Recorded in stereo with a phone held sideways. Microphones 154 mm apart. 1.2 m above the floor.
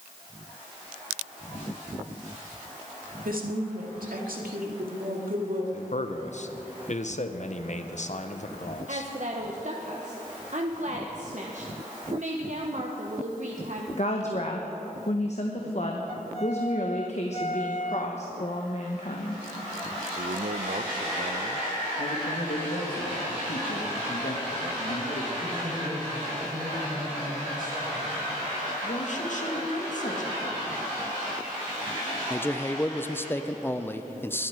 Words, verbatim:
This movement, executed with more goodwill. Burgos, it is said many made the sign of the cross. As for that old duckhouse, I'm glad it's smashed. Maybe now Martha will agree to have... God's wrath, when he sent the flood, was merely a case of being cross for all mankind. Do you know more for Why should she do such a thing? Major Hayward was mistaken only in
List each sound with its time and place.
3.2 s a woman speaking: 75° right (ahead or behind), 2 m
5.7 s a man speaking: 55° left (ahead or behind), 0.8 m
8.9 s a woman speaking: 60° right (ahead or behind), 1.2 m
14.0 s a woman speaking: 50° left (ahead or behind), 1.1 m
20.2 s a man speaking: 80° right, 0.6 m
22.0 s a man speaking: 80° left, 1.6 m
25.4 s a woman speaking: 65° right (ahead or behind), 6.5 m
28.8 s a woman speaking: 55° left (ahead or behind), 2 m
32.3 s a man speaking: 15° left (ahead or behind), 0.6 m